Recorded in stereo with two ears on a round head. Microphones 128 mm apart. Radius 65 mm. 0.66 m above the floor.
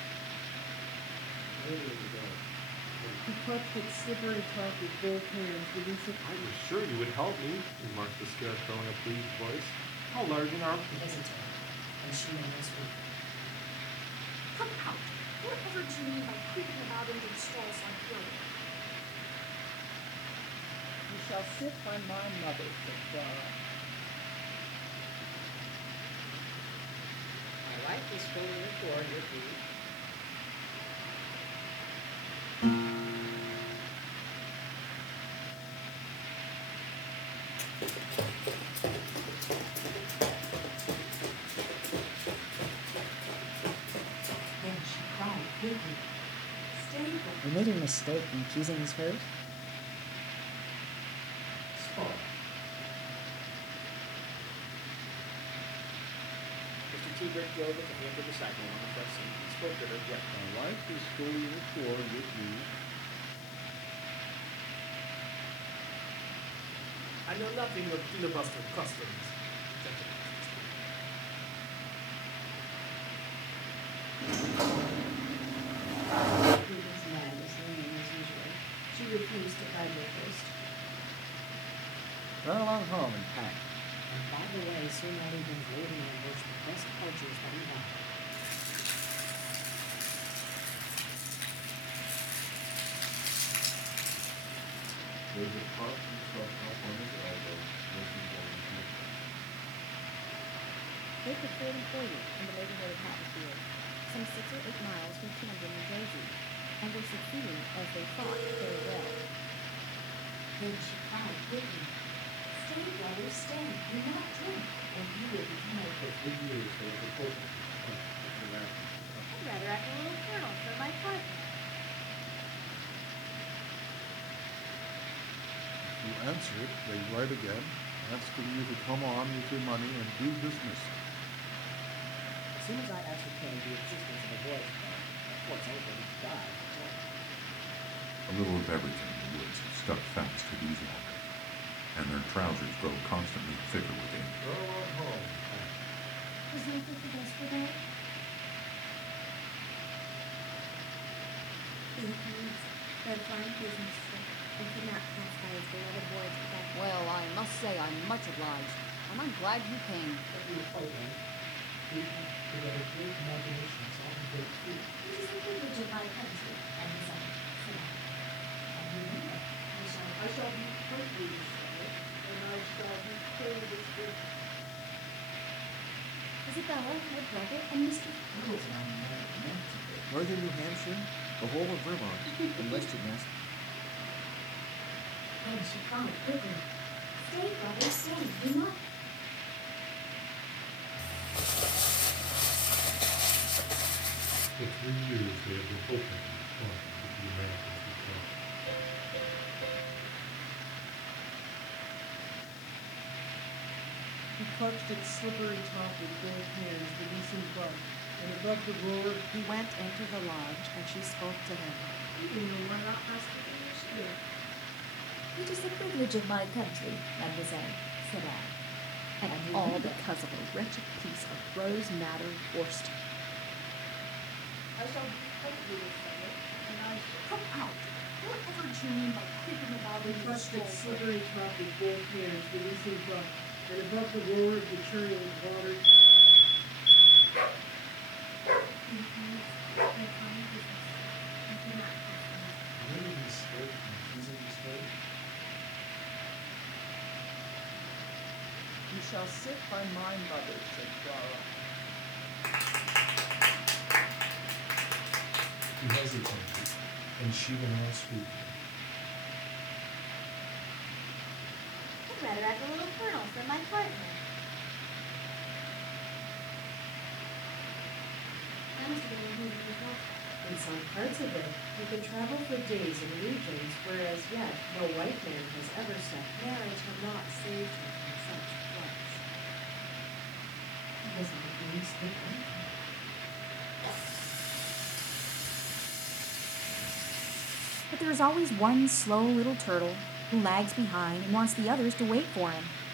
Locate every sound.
1.5 s a man speaking: 50° left (ahead or behind), 2.5 m
3.3 s a woman speaking: 20° left (ahead or behind), 1.1 m
6.2 s a man speaking: 10° right (ahead or behind), 1.2 m
10.9 s a man speaking: 55° left (ahead or behind), 2 m
14.5 s a woman speaking: 20° right (ahead or behind), 2.0 m
21.1 s a woman speaking: 35° left (ahead or behind), 0.8 m
27.6 s a man speaking: 70° left (ahead or behind), 1.7 m
32.6 s a guitar: 60° left (ahead or behind), 4.5 m
37.6 s running footsteps: 55° left (ahead or behind), 1.2 m; by 44.5 s 60° left (ahead or behind), 4.5 m
44.6 s a woman speaking: 5° left (ahead or behind), 5 m
47.4 s a man speaking: 5° right (ahead or behind), 0.5 m
51.8 s a man speaking: 25° right (ahead or behind), 4.5 m
56.9 s a man speaking: 30° right (ahead or behind), 1.9 m
60.3 s a man speaking: 45° left (ahead or behind), 0.7 m
67.3 s a man speaking: 20° right (ahead or behind), 2.5 m
74.2 s a sliding door: 25° right (ahead or behind), 0.9 m
76.7 s a woman speaking: 70° left (ahead or behind), 4 m
82.4 s a man speaking: 15° right (ahead or behind), 0.8 m
84.1 s a man speaking: 55° left (ahead or behind), 1.1 m
88.3 s a crack: 75° left (ahead or behind), 4.5 m
95.3 s a man speaking: 10° left (ahead or behind), 4.5 m
101.2 s a woman speaking: 25° left (ahead or behind), 0.5 m
108.2 s a phone ringing: 35° right (ahead or behind), 2.5 m
110.6 s a woman speaking: 55° left (ahead or behind), 4 m
116.0 s a man speaking: 25° left (ahead or behind), 5 m
119.3 s a woman speaking: 5° right (ahead or behind), 1.3 m
125.8 s a man speaking: 30° right (ahead or behind), 0.6 m
132.5 s a man speaking: 10° left (ahead or behind), 1.1 m
138.3 s a man speaking: 15° left (ahead or behind), 1.0 m
144.4 s a man speaking: 5° right (ahead or behind), 1.8 m
146.5 s a woman speaking: 50° left (ahead or behind), 5.5 m
152.0 s a woman speaking: 20° right (ahead or behind), 1.1 m
156.7 s a woman speaking: 30° left (ahead or behind), 0.6 m
160.3 s a man speaking: 45° left (ahead or behind), 5.5 m
165.0 s a woman speaking: 10° left (ahead or behind), 4 m
170.2 s a woman speaking: 40° left (ahead or behind), 7 m
176.5 s a woman speaking: 35° right (ahead or behind), 1.1 m
178.3 s a man speaking: 25° left (ahead or behind), 5.5 m
180.1 s a man speaking: 25° left (ahead or behind), 0.9 m
182.2 s laughter: 35° right (ahead or behind), 2 m
185.4 s a woman speaking: 55° left (ahead or behind), 6 m
187.8 s a dropped coin: 35° left (ahead or behind), 4.5 m
191.0 s crumpling: 35° left (ahead or behind), 0.7 m
194.6 s a man speaking: 70° left (ahead or behind), 3 m
198.7 s a piano: 40° left (ahead or behind), 7 m
204.4 s a woman speaking: 50° right (ahead or behind), 1.3 m
209.3 s a woman speaking: centre (ahead or behind), 0.8 m
212.2 s a woman speaking: 85° left, 5.5 m
215.4 s a woman speaking: 30° left (ahead or behind), 1.1 m
219.2 s a woman speaking: 25° right (ahead or behind), 0.5 m
224.8 s a woman speaking: 35° left (ahead or behind), 3.5 m
227.3 s a woman speaking: centre (ahead or behind), 2.5 m
230.0 s a woman speaking: 75° left (ahead or behind), 4.5 m
235.8 s a fire alarm: 45° left (ahead or behind), 2.5 m
237.3 s a dog barking: 85° left, 2 m
238.9 s a woman speaking: 80° left, 6 m
242.7 s a man speaking: centre (ahead or behind), 3.5 m
248.9 s a woman speaking: 25° left (ahead or behind), 1.0 m
252.4 s a clap: 25° left (ahead or behind), 2 m
255.8 s a man speaking: 70° left (ahead or behind), 3 m
262.1 s a woman speaking: 25° right (ahead or behind), 2 m
268.8 s a woman speaking: 75° left (ahead or behind), 4 m
270.4 s a woman speaking: 15° right (ahead or behind), 4 m
276.4 s a woman speaking: 15° left (ahead or behind), 2 m
281.0 s a man speaking: 70° left (ahead or behind), 5 m
283.8 s a running tap: 65° left (ahead or behind), 6 m
287.9 s a woman speaking: 15° right (ahead or behind), 0.5 m